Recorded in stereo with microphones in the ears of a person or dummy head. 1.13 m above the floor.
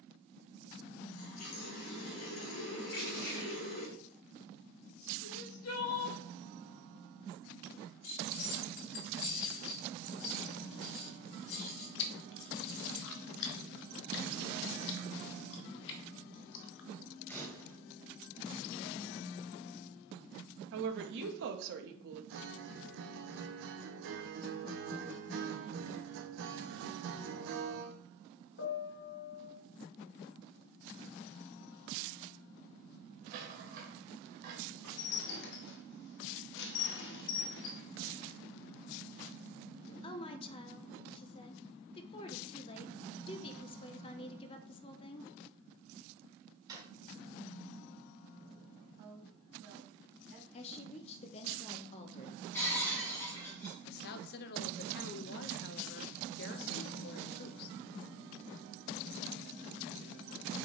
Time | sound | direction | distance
1.2 | a running tap | 85° left | 2 m
2.9 | crushing | 25° left (ahead or behind) | 4 m
5.2 | crying | 75° left (ahead or behind) | 1.0 m
8.0 | keys jangling | 85° left | 2.5 m
12.0 | chewing | 65° left (ahead or behind) | 0.9 m
17.3 | a camera shutter | 10° left (ahead or behind) | 1.3 m
20.7 | a woman speaking | 65° right (ahead or behind) | 1.0 m
22.3 | a guitar | 60° right (ahead or behind) | 0.7 m
28.6 | a piano | 65° left (ahead or behind) | 1.6 m
33.3 | a rattle | 50° right (ahead or behind) | 1.6 m
34.8 | dishes clattering | 60° left (ahead or behind) | 0.6 m
40.0 | a woman speaking | 30° left (ahead or behind) | 0.6 m
46.7 | a drawer | 20° right (ahead or behind) | 2 m
49.0 | a woman speaking | 75° right (ahead or behind) | 3 m
50.5 | a woman speaking | 35° left (ahead or behind) | 0.5 m
52.5 | breaking glass | 15° left (ahead or behind) | 2.5 m
53.9 | a woman speaking | 60° left (ahead or behind) | 0.6 m